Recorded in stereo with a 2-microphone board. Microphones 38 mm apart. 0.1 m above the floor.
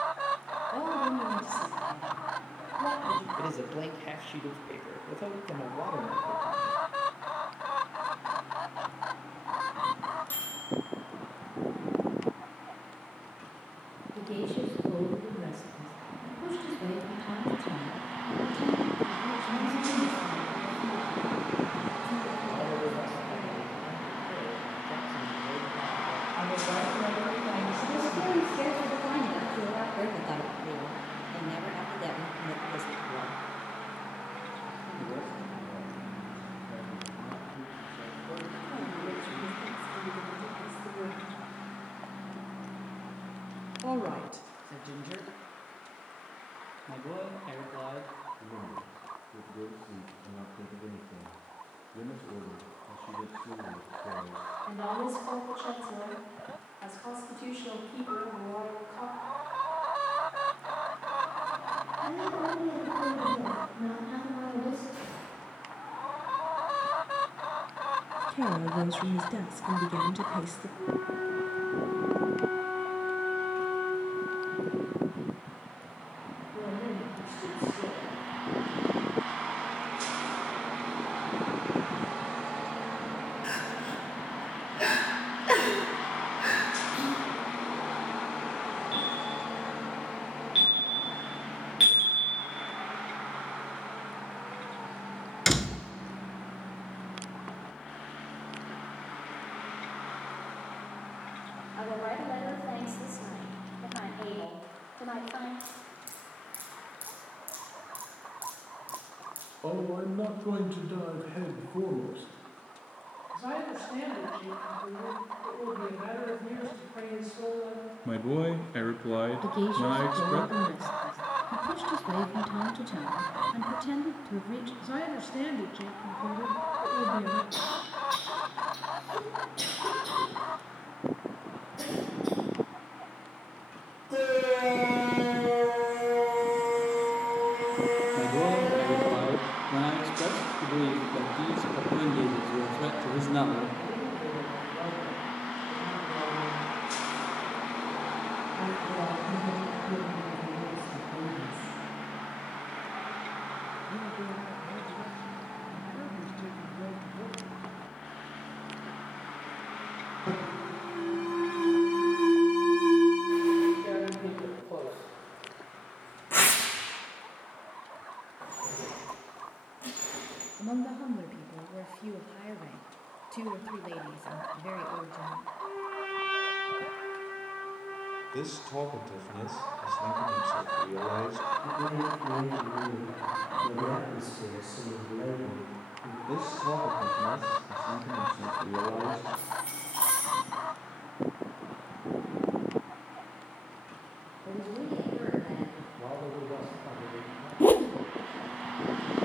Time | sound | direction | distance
0.7 | a woman speaking | 25° left (ahead or behind) | 3 m
3.4 | a man speaking | 5° left (ahead or behind) | 2.5 m
10.3 | a microwave | 70° left (ahead or behind) | 3 m
14.2 | a woman speaking | centre (ahead or behind) | 6 m
19.5 | a woman speaking | 10° left (ahead or behind) | 8 m
22.5 | a man speaking | 5° left (ahead or behind) | 4 m
26.4 | a woman speaking | 20° left (ahead or behind) | 8.5 m
27.8 | a woman speaking | 45° left (ahead or behind) | 2.5 m
30.0 | a woman speaking | 10° left (ahead or behind) | 3 m
34.9 | a man speaking | 45° left (ahead or behind) | 5 m
38.6 | a woman speaking | 55° left (ahead or behind) | 7 m
43.8 | a woman speaking | 40° right (ahead or behind) | 2 m
46.9 | a man speaking | 15° left (ahead or behind) | 3 m
48.4 | a man speaking | 30° left (ahead or behind) | 2.5 m
54.7 | a woman speaking | 5° right (ahead or behind) | 7.5 m
58.1 | a piano | 45° left (ahead or behind) | 3.5 m
62.0 | a woman speaking | 25° right (ahead or behind) | 8.5 m
64.9 | a gunshot | 20° right (ahead or behind) | 5 m
68.3 | a woman speaking | centre (ahead or behind) | 1.2 m
70.8 | a flute | 10° left (ahead or behind) | 5.5 m
76.5 | a woman speaking | 70° left (ahead or behind) | 4.5 m
83.4 | crying | 25° left (ahead or behind) | 2 m
86.9 | whispering | 40° right (ahead or behind) | 4 m
88.9 | a bell | 15° right (ahead or behind) | 9.5 m
95.5 | a door slam | 5° left (ahead or behind) | 0.8 m
101.8 | a woman speaking | 70° left (ahead or behind) | 5 m
105.6 | dripping | 55° right (ahead or behind) | 3 m
109.6 | a man speaking | 55° right (ahead or behind) | 3.5 m
113.3 | a woman speaking | 25° right (ahead or behind) | 7 m
118.0 | a man speaking | 15° left (ahead or behind) | 1.1 m
119.4 | a woman speaking | 10° right (ahead or behind) | 1.7 m
124.8 | a woman speaking | 20° left (ahead or behind) | 1.5 m
127.5 | a cough | 5° right (ahead or behind) | 5.5 m
134.1 | a shout | 5° right (ahead or behind) | 7.5 m
138.2 | a man speaking | 5° right (ahead or behind) | 2.5 m
143.8 | a woman speaking | 35° right (ahead or behind) | 9 m
148.6 | a woman speaking | 70° left (ahead or behind) | 4.5 m
153.9 | a man speaking | 35° left (ahead or behind) | 1.4 m
160.3 | an alarm | 25° left (ahead or behind) | 7 m
163.8 | tearing paper | 70° left (ahead or behind) | 4 m
168.4 | dishes clattering | 55° left (ahead or behind) | 4 m
170.6 | a woman speaking | 15° left (ahead or behind) | 2 m
175.6 | a trumpet | 30° left (ahead or behind) | 3 m
178.3 | a man speaking | 10° left (ahead or behind) | 3 m
181.6 | a man speaking | 5° right (ahead or behind) | 5 m
186.3 | a man speaking | 20° right (ahead or behind) | 2.5 m
189.3 | keys jangling | 20° left (ahead or behind) | 6.5 m
194.4 | a woman speaking | 15° right (ahead or behind) | 4 m
196.0 | a man speaking | 30° right (ahead or behind) | 3.5 m
197.6 | a whoosh | 65° left (ahead or behind) | 0.6 m